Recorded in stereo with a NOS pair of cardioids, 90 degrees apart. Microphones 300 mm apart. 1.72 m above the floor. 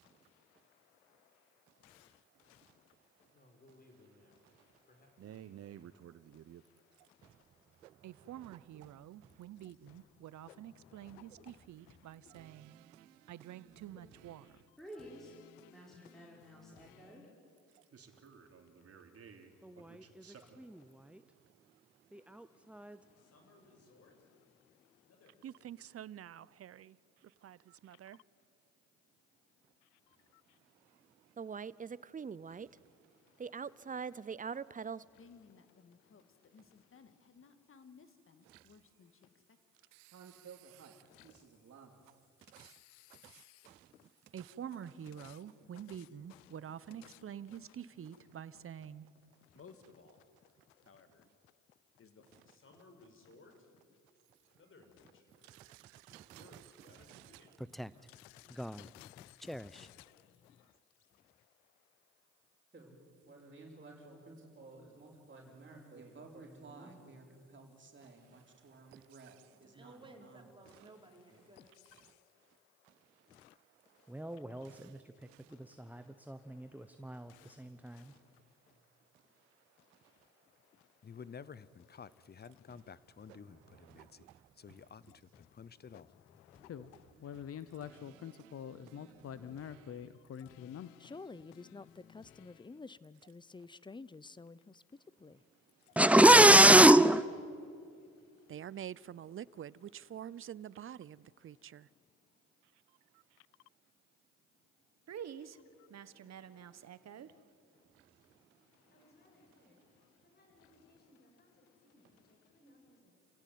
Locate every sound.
3.3 s a man speaking: 30° left, 5.5 m
5.2 s a man speaking: 55° right, 0.7 m
8.0 s a woman speaking: 70° right, 0.9 m
14.8 s a woman speaking: straight ahead, 5 m
17.9 s a man speaking: 50° right, 3.5 m
19.6 s a woman speaking: 5° right, 0.7 m
23.2 s a man speaking: 55° left, 7.5 m
25.4 s a woman speaking: 50° right, 0.7 m
31.4 s a woman speaking: 25° right, 0.6 m
35.1 s a woman speaking: 45° left, 2.0 m
40.1 s a man speaking: 55° right, 3 m
44.3 s a woman speaking: 45° right, 1.0 m
49.5 s a man speaking: 45° left, 2.5 m
52.5 s a man speaking: 40° left, 5.5 m
57.6 s a man speaking: straight ahead, 0.6 m
62.7 s a man speaking: 30° right, 5.5 m
65.9 s a woman speaking: 40° right, 4.5 m
69.5 s a woman speaking: 15° right, 4.5 m
74.1 s a man speaking: 5° right, 1.0 m
81.0 s a man speaking: 35° left, 0.7 m
86.7 s a man speaking: 50° left, 0.8 m
91.0 s a woman speaking: 15° left, 0.7 m
96.0 s a scream: 5° right, 0.5 m
98.5 s a woman speaking: 45° right, 0.5 m
105.1 s a woman speaking: 60° right, 1.4 m
108.9 s a woman speaking: 35° left, 7.5 m